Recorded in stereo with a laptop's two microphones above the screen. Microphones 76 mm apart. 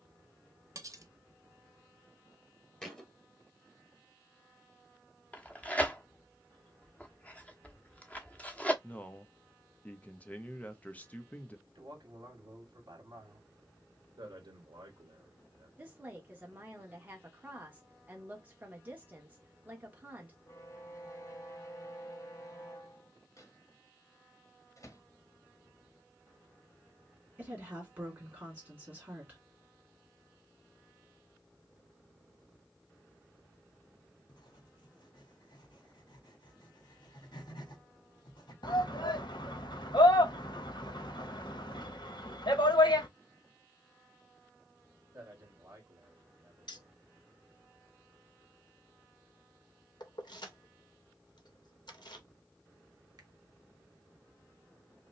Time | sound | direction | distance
0.8 | cutlery clinking | 45° right (ahead or behind) | 0.5 m
2.8 | a thud | 10° left (ahead or behind) | 1.3 m
5.3 | tearing paper | 20° left (ahead or behind) | 0.8 m
8.8 | a man speaking | 20° left (ahead or behind) | 0.7 m
11.7 | a man speaking | 70° right (ahead or behind) | 1.9 m
14.2 | a man speaking | 65° right (ahead or behind) | 1.5 m
15.8 | a woman speaking | 20° right (ahead or behind) | 1.1 m
20.5 | a violin | 50° left (ahead or behind) | 3 m
23.4 | a microwave | 45° left (ahead or behind) | 0.8 m
27.4 | a woman speaking | 25° right (ahead or behind) | 1.9 m
34.3 | writing | 70° left (ahead or behind) | 1.7 m
38.6 | a shout | 70° left (ahead or behind) | 0.9 m
45.1 | a man speaking | 40° right (ahead or behind) | 1.9 m
46.7 | keys jangling | 70° left (ahead or behind) | 1.0 m
50.0 | keys jangling | 70° left (ahead or behind) | 1.2 m
53.2 | a finger snap | 55° right (ahead or behind) | 0.8 m